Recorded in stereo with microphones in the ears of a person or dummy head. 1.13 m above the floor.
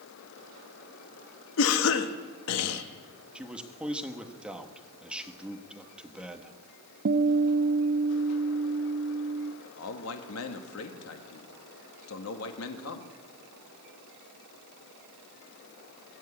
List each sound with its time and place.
1.6 s a cough: 80° left, 1.4 m
3.4 s a man speaking: centre (ahead or behind), 1.2 m
7.0 s a guitar: 50° right (ahead or behind), 0.6 m
9.8 s a man speaking: 75° left (ahead or behind), 1.8 m